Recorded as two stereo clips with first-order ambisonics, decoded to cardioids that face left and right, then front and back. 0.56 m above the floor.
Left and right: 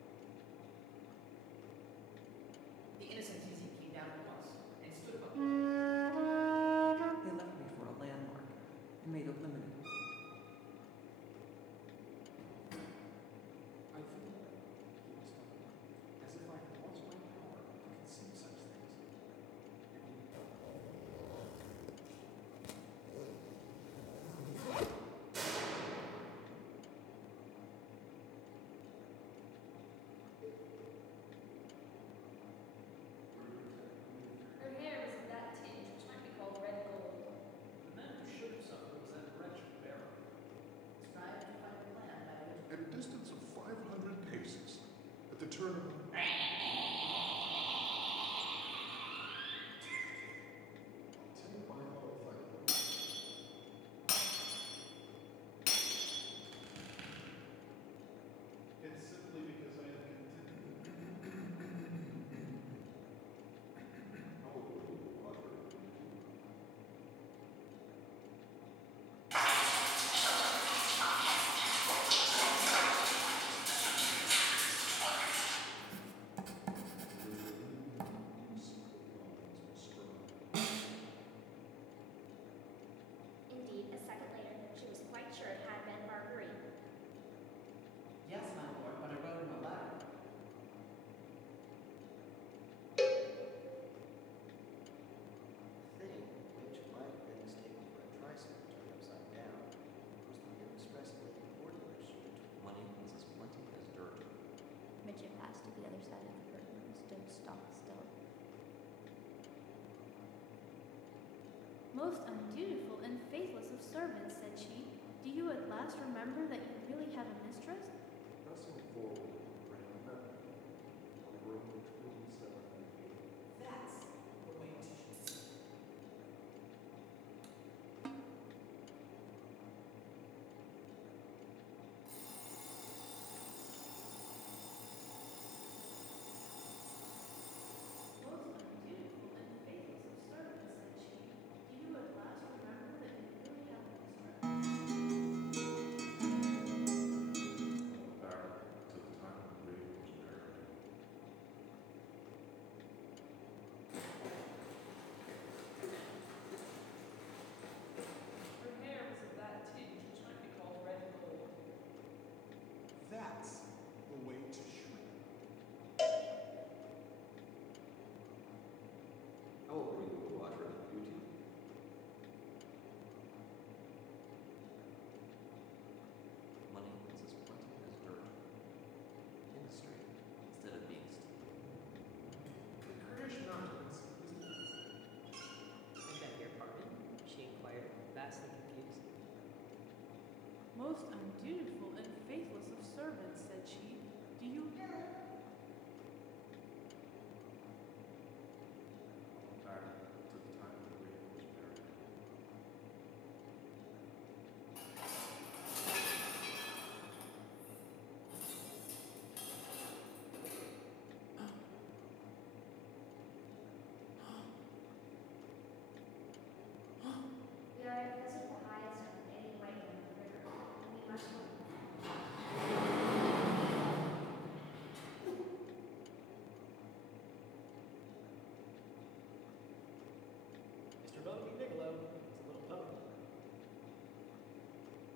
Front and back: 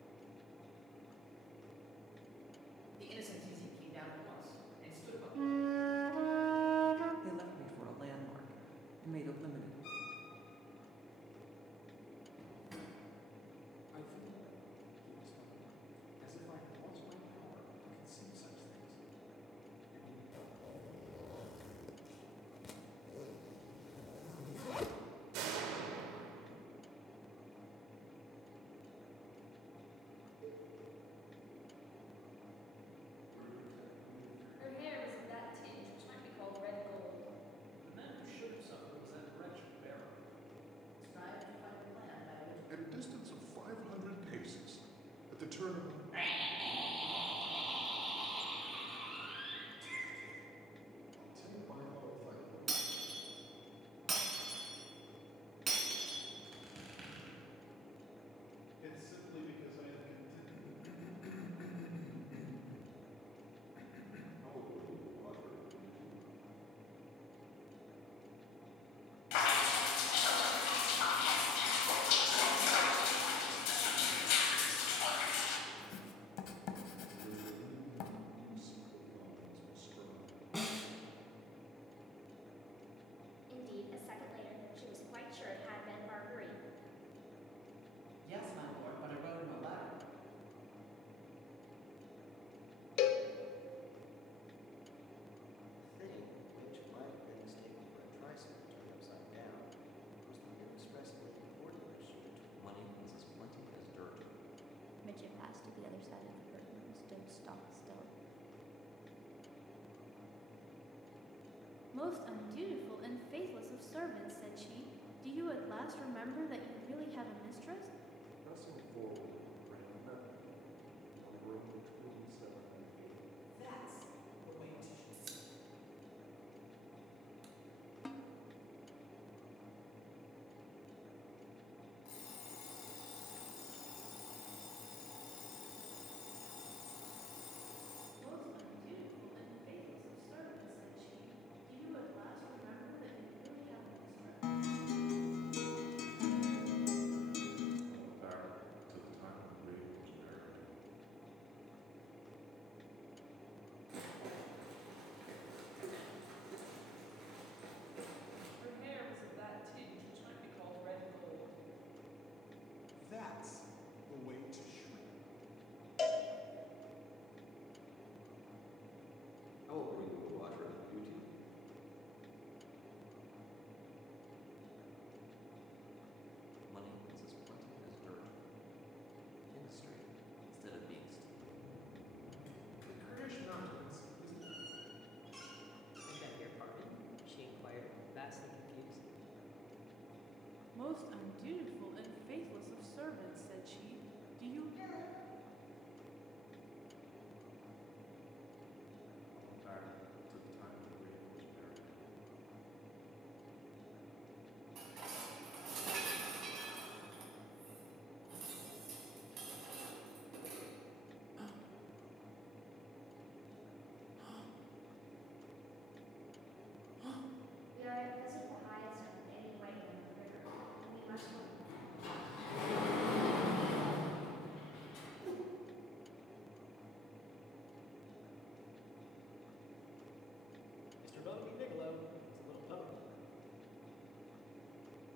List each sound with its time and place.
3.0 s a man speaking: 100° right, 1.4 m
5.3 s a flute: 135° right, 0.5 m
7.2 s a woman speaking: 140° left, 0.6 m
9.8 s a violin: 25° right, 3 m
12.4 s a drawer: 90° left, 1.9 m
13.9 s a man speaking: 20° right, 1.4 m
20.3 s a zipper: 70° left, 0.5 m
25.3 s a door slam: 160° right, 1.0 m
30.4 s a cowbell: 135° left, 2.5 m
33.3 s a man speaking: 120° right, 3.5 m
34.6 s a woman speaking: 45° left, 2 m
37.8 s a man speaking: 145° right, 2.5 m
41.0 s a man speaking: 70° right, 3 m
42.7 s a man speaking: 125° right, 1.0 m
46.1 s a scream: 105° right, 1.2 m
51.2 s a man speaking: 115° left, 4 m
52.7 s breaking glass: 110° left, 2 m
56.4 s a squeak: 105° right, 1.8 m
58.8 s a man speaking: 15° left, 1.7 m
60.5 s a cough: 30° left, 1.0 m
64.4 s a man speaking: 90° left, 3.5 m
69.3 s dripping: 5° right, 1.2 m
75.8 s writing: 35° right, 0.9 m
77.1 s a man speaking: 170° right, 2.5 m
80.5 s a snare drum: 85° right, 0.9 m
83.5 s a woman speaking: 85° right, 1.4 m
88.2 s a woman speaking: 160° right, 3 m
93.0 s a cowbell: 10° left, 0.7 m
95.8 s a man speaking: 5° left, 1.2 m
102.6 s a man speaking: 40° right, 0.8 m
105.0 s a woman speaking: 175° right, 0.6 m
111.9 s a woman speaking: 95° left, 0.8 m
118.4 s a man speaking: 165° left, 1.8 m
123.5 s a man speaking: 25° left, 4 m
125.1 s a pop: 125° right, 1.1 m
128.1 s a snare drum: 60° right, 0.5 m
132.1 s an alarm clock: 10° left, 1.9 m
138.2 s a woman speaking: 130° right, 1.9 m
144.4 s a guitar: 20° right, 0.6 m
147.9 s a man speaking: 175° left, 3 m
153.9 s a rattle: 125° left, 2.5 m
158.6 s a woman speaking: 145° left, 2.5 m
162.9 s a man speaking: straight ahead, 0.7 m
166.0 s a cowbell: 40° left, 0.8 m
169.7 s a man speaking: 45° left, 1.5 m
176.7 s a man speaking: 70° left, 0.7 m
181.3 s a bell: 15° left, 3 m
182.9 s a woman speaking: 50° left, 2.5 m
184.4 s a squeak: 90° right, 1.6 m
186.1 s a man speaking: 45° right, 1.1 m
190.8 s a woman speaking: 140° right, 0.8 m
194.8 s a child speaking: straight ahead, 3 m
199.3 s a man speaking: 15° left, 1.3 m
204.8 s dishes clattering: 130° left, 2.5 m
211.4 s a gasp: 100° left, 0.7 m
217.7 s a woman speaking: 125° left, 4 m
220.4 s a sliding door: 20° left, 3.5 m
225.2 s a whoosh: 100° left, 1.8 m
231.0 s a man speaking: 30° right, 1.3 m